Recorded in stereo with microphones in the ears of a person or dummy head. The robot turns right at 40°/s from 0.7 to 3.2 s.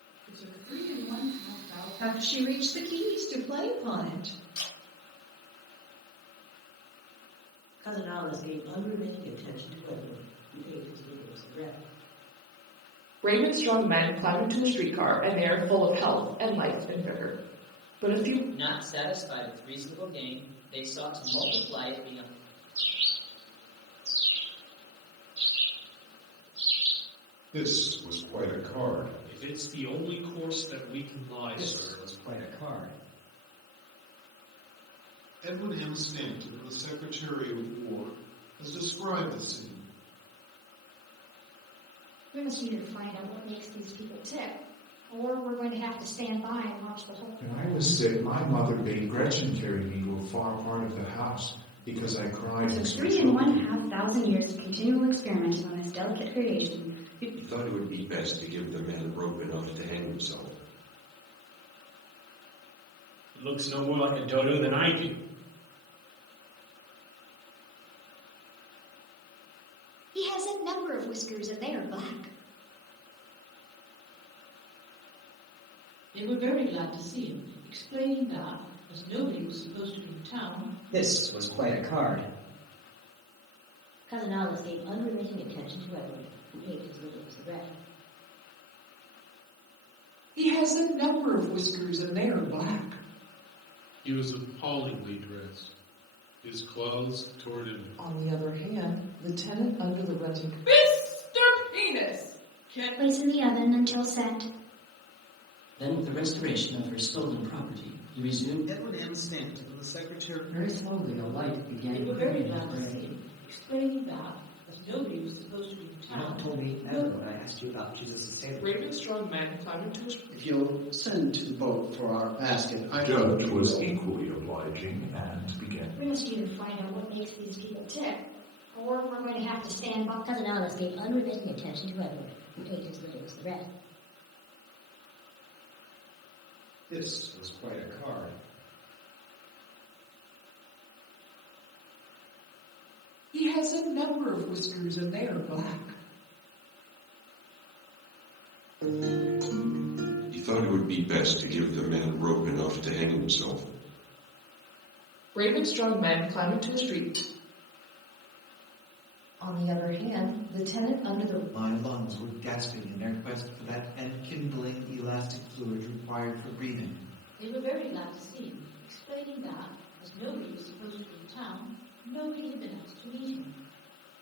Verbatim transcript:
It's a three-in-one tactile. How does she reach the keys to play upon it? Cousin Alice gave unremitting attention to Edward, who ate his noodles and bread. Raymond's strong men climbed into the streetcar, and they are full of health and life and vigor. But a few... Not satisfied with reasonable gain, they sought to multiply it beyond. This was quite a card. If it's the only course that we can lie, this sir. was quite a card. Edwin M. Stanton, the Secretary of War, has described the scene. We must either find out what makes these people tick, or we're going to have to stand by and watch the whole thing. When I was sick, my mother made Gretchen carry me to a far part of the house because I cried. For three and one half thousand years of continual experimenting on this delicate creation, he thought it would be best to give the man rope enough to hang himself. It looks no more like a dodo than I do. He has a number of whiskers, and they are black. They were very glad to see him, explaining that, as nobody was supposed to be in town. This was quite a card. Cousin Alice gave unremitting attention to Edward, who ate his noodles and bread. He has a number of whiskers, and they are black. He was appallingly dressed. His clothes torn in. On the other hand, the tenant under the renting... Mister Penis! Can't place in the oven until set. Then, with the restoration of her stolen property, he resumed... Edwin M. Stanton, the Secretary... Very slowly, the light began... They were very glad to see him, explaining that, as nobody was supposed to be in town... You not told me ever when I asked you about Jesus' table. Raven's strong man climbed into his... If you'll send to the boat for our basket... I Judge was equally obliging and began... We must either find out what makes these people tick, or we're going to have to stand by... Cousin Alice gave unremitting attention to Edward, who ate his noodles and bread. This was quite a card. He has a number of whiskers, and they are black. He thought it would be best to give the man rope enough to hang himself. Raven's strong men climbed into the street. On the other hand, the tenant under the... My lungs were gasping in their quest for that enkindling elastic fluid required for breathing. They were very glad to see him, explaining that, as nobody was supposed to be in town, nobody had been asked to meet him.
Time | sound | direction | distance
0.3 | a woman speaking | 150° right | 1.0 m
2.0 | a woman speaking | 120° right | 0.7 m
4.5 | a camera shutter | 50° left (ahead or behind) | 1.9 m
7.8 | a woman speaking | 60° left (ahead or behind) | 1.2 m
13.2 | a woman speaking | 40° right (ahead or behind) | 0.5 m
18.5 | a man speaking | 30° left (ahead or behind) | 1.0 m
21.2 | a bird | 65° right (ahead or behind) | 1.1 m
27.5 | a man speaking | 35° right (ahead or behind) | 1.1 m
29.3 | a man speaking | 30° left (ahead or behind) | 1.4 m
31.6 | a man speaking | 85° right | 1.4 m
35.4 | a man speaking | 40° right (ahead or behind) | 1.2 m
42.3 | a woman speaking | 55° right (ahead or behind) | 1.2 m
47.4 | a man speaking | 25° left (ahead or behind) | 0.6 m
52.6 | a woman speaking | 5° right (ahead or behind) | 0.8 m
57.4 | a man speaking | 55° right (ahead or behind) | 0.7 m
63.4 | a man speaking | 40° right (ahead or behind) | 0.7 m
70.2 | a woman speaking | centre (ahead or behind) | 0.6 m
76.1 | a woman speaking | 35° right (ahead or behind) | 1.0 m
80.9 | a man speaking | 80° right | 1.1 m
84.1 | a woman speaking | 5° right (ahead or behind) | 0.8 m
90.4 | a woman speaking | 75° right (ahead or behind) | 1.4 m
94.0 | a man speaking | 55° left (ahead or behind) | 0.8 m
98.0 | a woman speaking | 15° right (ahead or behind) | 0.8 m
100.7 | a shout | 55° left (ahead or behind) | 0.5 m
103.0 | a woman speaking | 55° right (ahead or behind) | 0.9 m
105.8 | a man speaking | 25° left (ahead or behind) | 1.7 m
108.7 | a man speaking | 20° left (ahead or behind) | 0.7 m
110.5 | a man speaking | 75° right (ahead or behind) | 1.5 m
111.9 | a woman speaking | 65° left (ahead or behind) | 1.0 m
116.1 | a man speaking | 15° left (ahead or behind) | 1.3 m
118.6 | a woman speaking | 40° left (ahead or behind) | 0.7 m
120.3 | a man speaking | 75° right (ahead or behind) | 0.8 m
123.0 | a man speaking | 10° right (ahead or behind) | 0.5 m
126.0 | a woman speaking | 35° right (ahead or behind) | 0.8 m
130.2 | a woman speaking | 25° left (ahead or behind) | 0.7 m
136.9 | a man speaking | 35° right (ahead or behind) | 1.4 m
143.3 | a woman speaking | 60° left (ahead or behind) | 1.8 m
148.8 | a guitar | 70° right (ahead or behind) | 0.8 m
150.3 | a man speaking | 50° right (ahead or behind) | 0.9 m
155.3 | a woman speaking | 25° left (ahead or behind) | 1.0 m
157.1 | cutlery clinking | 25° left (ahead or behind) | 1.8 m
159.4 | a woman speaking | 70° right (ahead or behind) | 1.5 m
161.5 | a man speaking | 40° left (ahead or behind) | 1.7 m
167.4 | a woman speaking | 20° left (ahead or behind) | 1.7 m